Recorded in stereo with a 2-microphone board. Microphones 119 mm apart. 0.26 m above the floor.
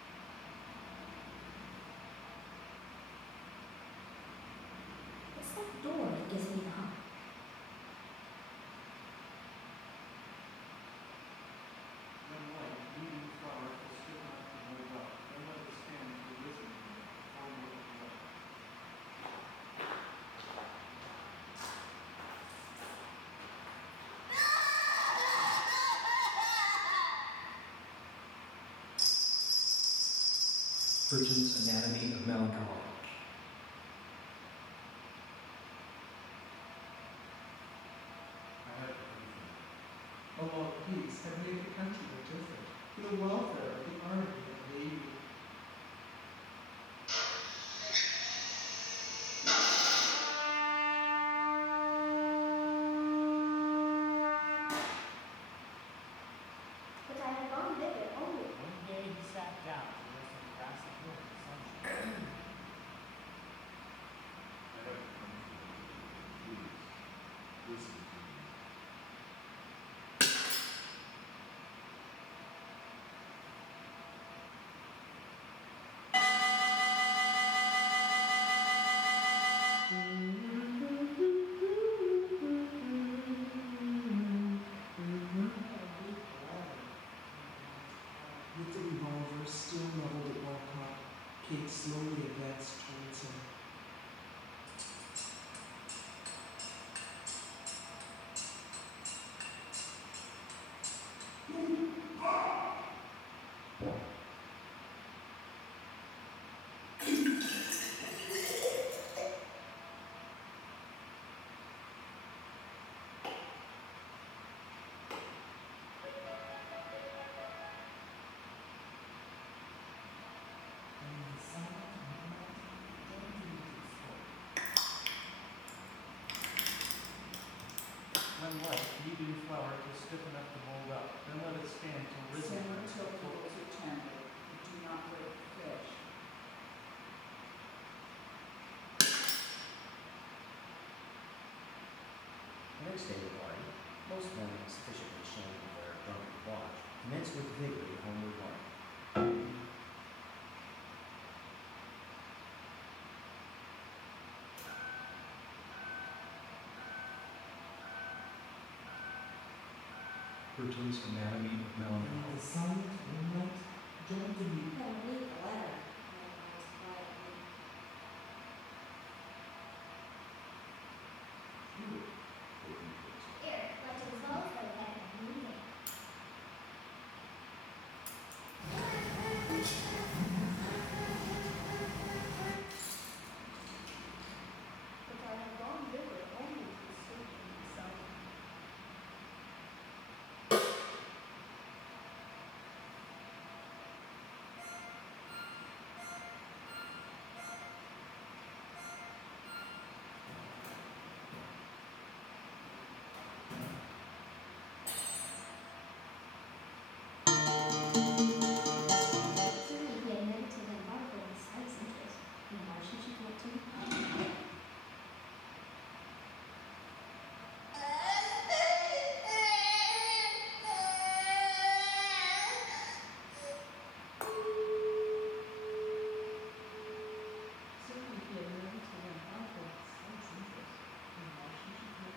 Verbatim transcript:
What's that door that gives me the hump? Spurgeon's Anatomy of Melancholy. I have a question. Oh, Lord, please, have made the country look different for the welfare of the army and navy. But I have gone there only. One day he sat down to rest on the grassy hill in the sunshine. I have come to you. Please, listen to me. With the revolver still leveled at Walcott, Kate slowly advanced towards him. When white, knead in flour till stiff enough to mold up. Then let it stand till risen. Simmer until pickles are tender, but do not break the fish. The next day of the party, most men sufficiently ashamed of their drunken debauch, commenced with vigor the homeward march. Spurgeon's Anatomy of Melancholy. In the silent moonlight, joined to me. I read the letter. Here, let us both go back and read it. But I have gone thither only to sleep in myself.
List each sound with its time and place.
5.3 s a woman speaking: 40° left (ahead or behind), 2.5 m
12.2 s a man speaking: 15° right (ahead or behind), 2 m
19.2 s footsteps: 80° left, 1.1 m; by 25.3 s 15° left (ahead or behind), 5 m
24.3 s crying: 45° right (ahead or behind), 0.7 m
29.0 s a bell: 40° right (ahead or behind), 1.0 m
31.1 s a man speaking: 20° left (ahead or behind), 1.2 m
33.0 s a finger snap: 30° left (ahead or behind), 2 m
38.6 s a man speaking: 30° left (ahead or behind), 1.9 m
40.4 s a woman speaking: 35° right (ahead or behind), 2.5 m
47.1 s a drill: 5° left (ahead or behind), 1.4 m
50.1 s a trumpet: 55° right (ahead or behind), 1.0 m
54.7 s a gunshot: 25° left (ahead or behind), 1.1 m
57.1 s a woman speaking: 10° right (ahead or behind), 2.5 m
58.5 s a man speaking: 5° right (ahead or behind), 1.3 m
61.8 s throat clearing: 20° left (ahead or behind), 1.0 m
64.7 s a man speaking: 25° right (ahead or behind), 2.5 m
70.2 s breaking glass: 20° left (ahead or behind), 3 m
76.1 s an alarm: 20° left (ahead or behind), 2.5 m
79.9 s singing: 10° left (ahead or behind), 1.9 m
85.6 s a woman speaking: 15° left (ahead or behind), 2 m
88.5 s a woman speaking: 55° right (ahead or behind), 1.7 m
94.7 s scissors: 30° right (ahead or behind), 1.2 m
101.5 s a shout: 25° right (ahead or behind), 2.5 m
103.8 s a thud: 30° right (ahead or behind), 1.6 m
107.0 s a splash: 15° left (ahead or behind), 1.3 m
113.2 s chopping: 10° left (ahead or behind), 2.5 m
116.0 s a piano: 5° left (ahead or behind), 3 m
121.0 s a man speaking: 25° left (ahead or behind), 1.2 m
124.6 s crushing: 80° right, 0.8 m
128.4 s a man speaking: 5° left (ahead or behind), 1.0 m
132.3 s a woman speaking: 40° left (ahead or behind), 1.9 m
139.0 s breaking glass: 35° right (ahead or behind), 1.0 m
142.8 s a man speaking: 10° left (ahead or behind), 0.9 m
149.2 s a piano: 5° right (ahead or behind), 0.6 m
154.6 s a chime: 5° right (ahead or behind), 2.5 m
160.6 s a man speaking: 10° left (ahead or behind), 1.3 m
162.0 s a man speaking: 70° left (ahead or behind), 2.5 m
164.7 s a woman speaking: 55° left (ahead or behind), 2.5 m
171.7 s a man speaking: 55° right (ahead or behind), 2 m
173.4 s a woman speaking: 40° right (ahead or behind), 3 m
175.9 s a crack: 40° right (ahead or behind), 1.4 m
178.6 s a bird: 35° right (ahead or behind), 1.5 m
182.6 s keys jangling: 55° left (ahead or behind), 1.4 m
185.1 s a woman speaking: 15° right (ahead or behind), 1.2 m
190.5 s a snare drum: 50° left (ahead or behind), 1.3 m
194.6 s a ringtone: 10° left (ahead or behind), 3 m
200.3 s a drawer: 65° left (ahead or behind), 1.8 m
204.8 s cutlery clinking: 25° right (ahead or behind), 3 m
207.3 s a guitar: 45° right (ahead or behind), 0.6 m
209.6 s a woman speaking: 25° right (ahead or behind), 1.6 m
213.7 s a drawer: 30° right (ahead or behind), 0.9 m
217.7 s a baby crying: centre (ahead or behind), 1.3 m
224.2 s a clink: 25° left (ahead or behind), 0.7 m
227.8 s a woman speaking: 40° right (ahead or behind), 2 m